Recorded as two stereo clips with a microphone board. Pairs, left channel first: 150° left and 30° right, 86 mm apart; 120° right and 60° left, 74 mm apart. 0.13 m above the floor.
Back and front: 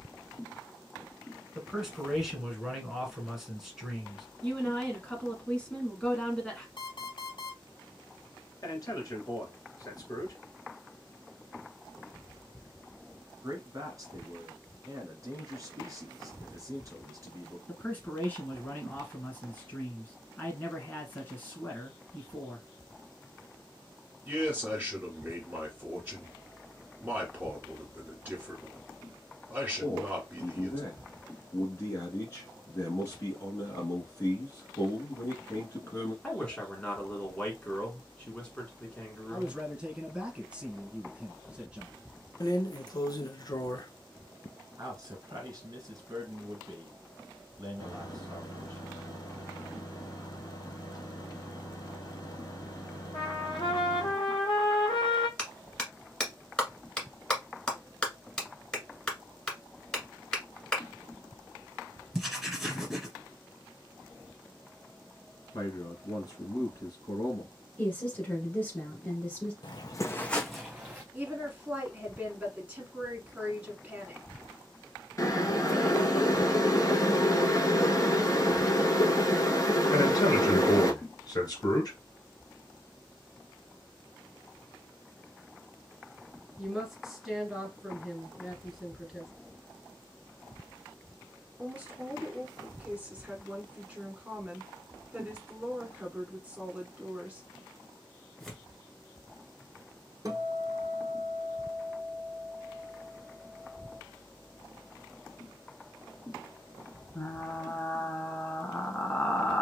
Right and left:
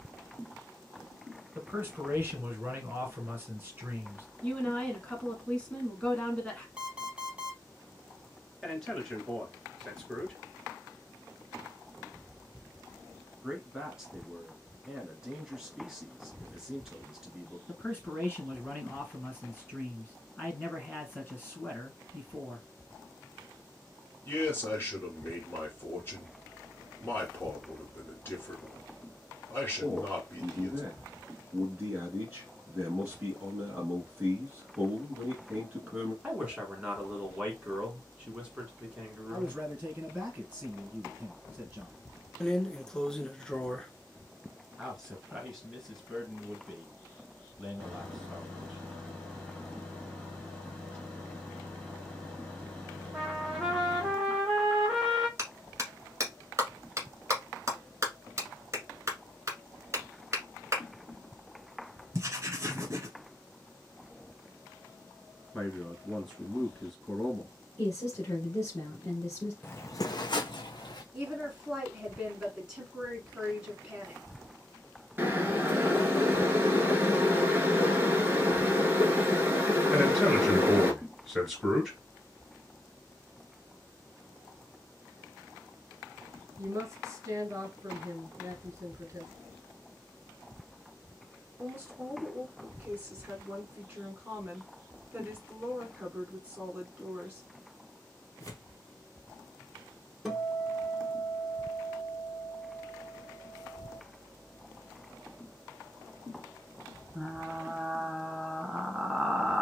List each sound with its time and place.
1.6 s a man speaking: 50° left, 1.5 m
4.4 s a woman speaking: 155° right, 1.3 m
6.8 s an alarm clock: 135° left, 1.5 m
8.6 s a man speaking: 160° left, 1.7 m
13.4 s a man speaking: 20° right, 1.7 m
17.7 s a man speaking: 160° right, 1.9 m
24.2 s a man speaking: 85° right, 2.0 m
29.8 s a man speaking: 115° left, 1.2 m
36.2 s a man speaking: 100° left, 1.7 m
39.3 s a man speaking: 25° left, 1.8 m
42.4 s a drawer: 160° left, 0.5 m
44.8 s a man speaking: 30° right, 2 m
47.8 s a microwave: 175° left, 1.6 m
53.1 s a trumpet: 145° left, 1.4 m
55.4 s a clap: 75° left, 1.5 m
62.1 s writing: 60° left, 1.6 m
65.5 s a man speaking: 155° left, 2.5 m
67.8 s a woman speaking: 140° right, 1.6 m
69.6 s footsteps: 175° left, 0.6 m; by 71.0 s 100° right, 1.0 m
71.1 s a woman speaking: 10° left, 1.0 m
75.2 s boiling: 115° left, 1.0 m
79.9 s a man speaking: 150° left, 2 m
86.6 s a woman speaking: 55° left, 1.4 m
91.6 s a woman speaking: 25° left, 1.2 m
98.4 s tearing paper: 120° right, 1.6 m
100.2 s a guitar: 25° right, 1.1 m
107.2 s frying: 120° left, 0.8 m